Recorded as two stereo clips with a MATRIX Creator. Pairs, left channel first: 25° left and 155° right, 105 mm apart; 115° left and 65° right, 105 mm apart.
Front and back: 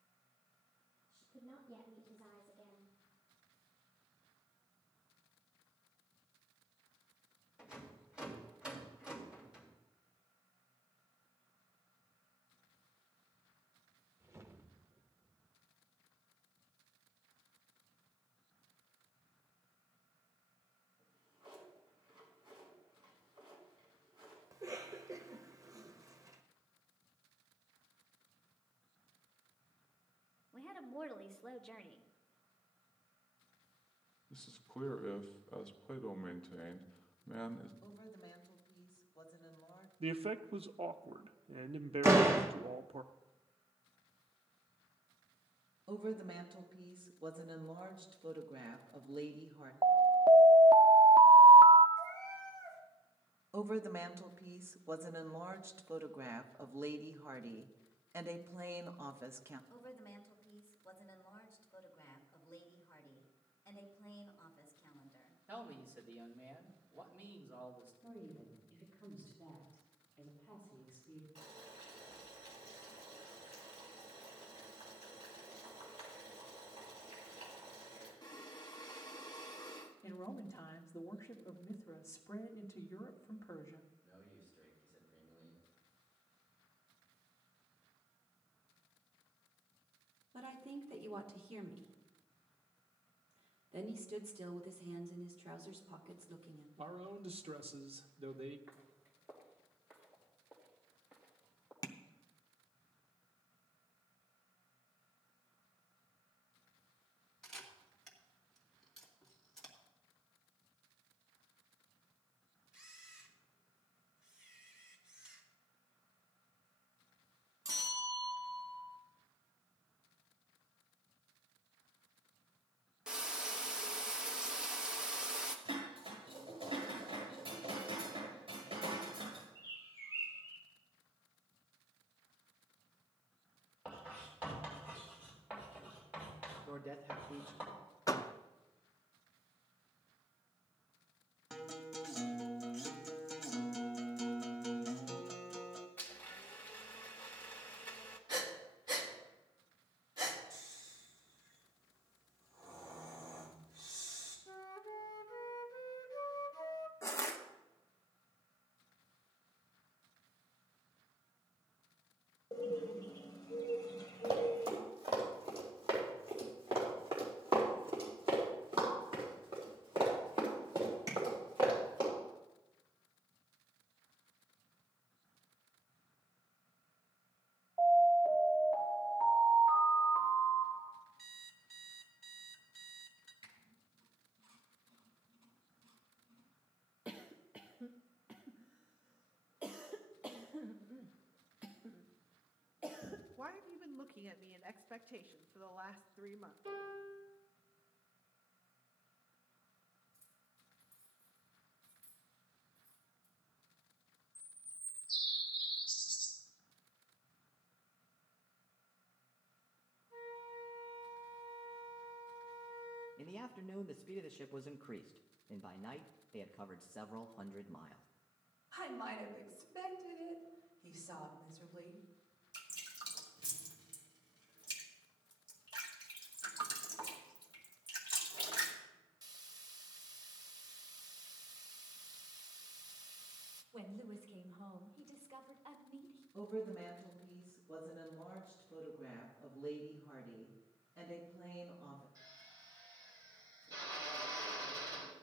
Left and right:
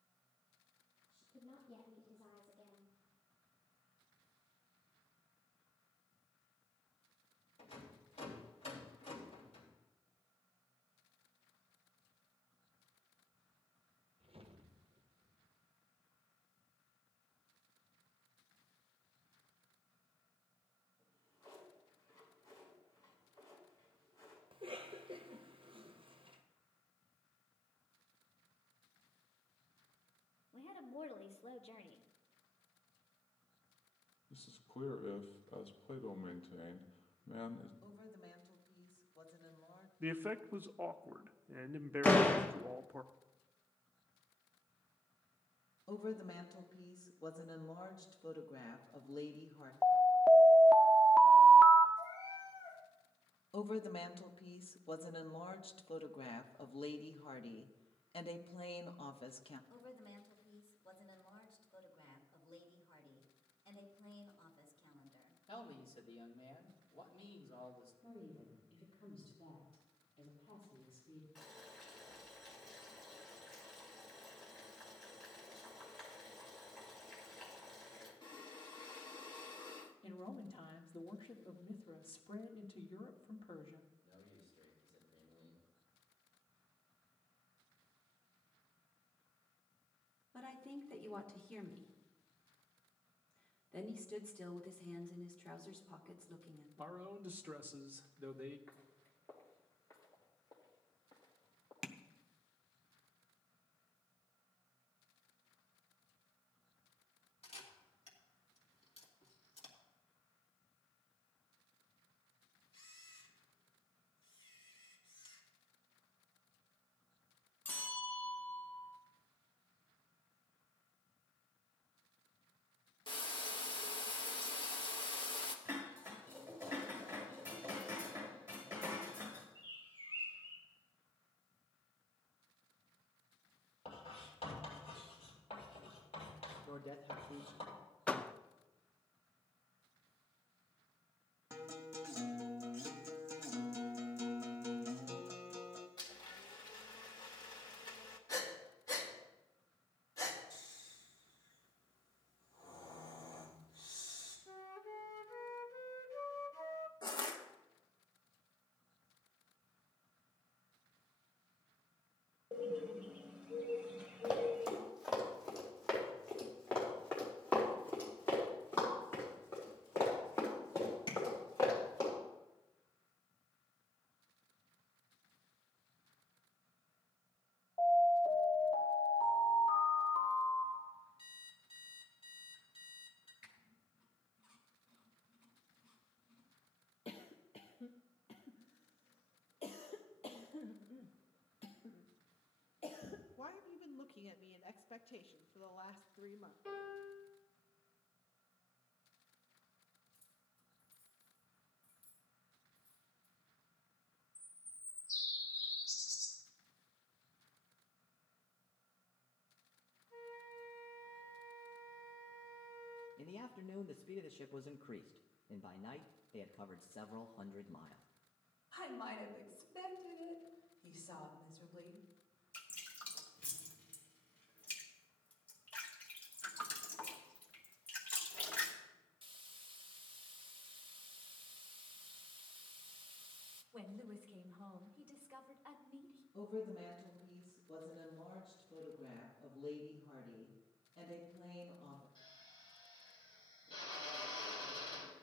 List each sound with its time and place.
1.1 s a woman speaking: 145° left, 6 m; by 2.9 s 140° left, 7 m
7.6 s a rattle: 120° left, 3 m
14.2 s a whoosh: 95° right, 0.5 m
21.0 s a drawer: 170° left, 5.5 m
24.5 s a cough: 100° right, 0.7 m
30.5 s a woman speaking: 110° left, 1.0 m
34.3 s a man speaking: 105° left, 1.0 m
37.8 s a woman speaking: 70° left, 1.7 m
40.0 s a man speaking: 140° right, 0.6 m
42.0 s a door slam: 170° left, 0.9 m
45.9 s a woman speaking: 165° left, 1.0 m
49.8 s an alarm: 150° right, 0.6 m
52.0 s a cat meowing: 155° left, 7 m
53.5 s a woman speaking: 135° left, 0.9 m
59.7 s a woman speaking: 95° left, 2 m
65.5 s a man speaking: 135° left, 2 m
68.0 s a woman speaking: 135° left, 4.5 m
71.3 s boiling: 160° right, 5 m
78.2 s breathing: 70° left, 1.1 m
80.0 s a woman speaking: 85° left, 1.4 m
84.0 s a man speaking: 135° left, 6.5 m
90.3 s a woman speaking: 170° right, 2 m
96.8 s a man speaking: 140° right, 1.0 m
98.7 s footsteps: 165° left, 1.8 m; by 101.7 s 130° left, 2.5 m
101.8 s tapping: 15° left, 0.6 m
107.4 s a camera shutter: 110° left, 2 m
112.7 s a camera shutter: 125° left, 2.5 m
117.7 s a bell: 175° left, 1.2 m
123.1 s frying: 120° left, 1.4 m
125.7 s dishes clattering: 135° right, 5.5 m
129.6 s a bird: 150° left, 5.5 m
133.8 s writing: 130° left, 6 m
136.6 s a man speaking: 140° left, 2.0 m
138.1 s a door slam: 45° left, 0.5 m
141.5 s a guitar: 75° right, 1.0 m
146.0 s a blender: 90° left, 1.3 m
148.3 s breathing: 165° left, 2.5 m
150.5 s snoring: 150° left, 3 m
154.5 s a flute: 65° left, 0.7 m
157.0 s crushing: 80° left, 1.1 m
162.5 s a bird: 5° left, 1.0 m
164.2 s running footsteps: 145° right, 4 m; by 172.1 s 170° left, 6.5 m
171.1 s tapping: 150° left, 4.5 m
177.8 s an alarm: 135° left, 4.5 m
181.2 s an alarm clock: 110° left, 3 m
183.4 s a squeak: 145° right, 3 m
187.1 s a cough: 125° left, 0.6 m
193.4 s a woman speaking: 130° left, 0.7 m
196.7 s a piano: 165° right, 7 m
200.1 s keys jangling: 145° left, 4 m
204.3 s a bird: 55° left, 1.1 m
210.1 s a flute: straight behind, 3.5 m
213.2 s a man speaking: 105° left, 0.5 m
218.7 s a woman speaking: 155° left, 3.5 m
222.5 s dripping: straight behind, 2 m
229.2 s frying: 105° right, 0.7 m
233.7 s a woman speaking: 140° right, 1.8 m
236.3 s a woman speaking: 140° left, 6 m
242.2 s a drill: 145° left, 5.5 m